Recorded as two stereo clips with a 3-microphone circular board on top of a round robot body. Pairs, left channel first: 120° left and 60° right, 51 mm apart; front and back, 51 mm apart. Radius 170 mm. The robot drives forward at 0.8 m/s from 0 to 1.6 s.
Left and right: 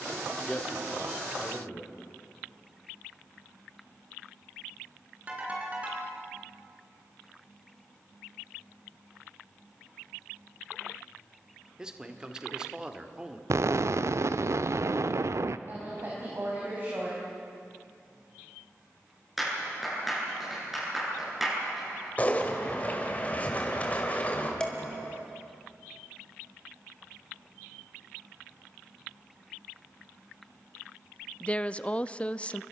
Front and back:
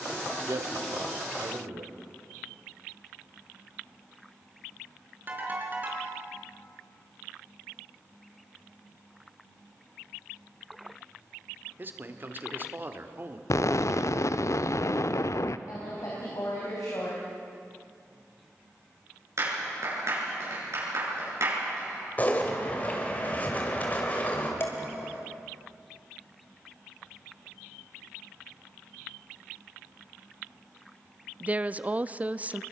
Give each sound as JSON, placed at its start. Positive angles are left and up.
{"t": 0.5, "sound": "a man speaking", "azimuth_deg": -165, "distance_m": 1.4}
{"t": 5.3, "sound": "a ringtone", "azimuth_deg": -125, "distance_m": 4.0}
{"t": 11.8, "sound": "a man speaking", "azimuth_deg": -135, "distance_m": 2.0}
{"t": 13.5, "sound": "an explosion", "azimuth_deg": -30, "distance_m": 0.6}
{"t": 15.7, "sound": "a woman speaking", "azimuth_deg": -10, "distance_m": 4.0}
{"t": 19.4, "sound": "a clap", "azimuth_deg": -145, "distance_m": 8.0}
{"t": 22.2, "sound": "a zipper", "azimuth_deg": 60, "distance_m": 3.0}
{"t": 24.6, "sound": "dishes clattering", "azimuth_deg": 45, "distance_m": 2.5}
{"t": 31.4, "sound": "a woman speaking", "azimuth_deg": 160, "distance_m": 0.8}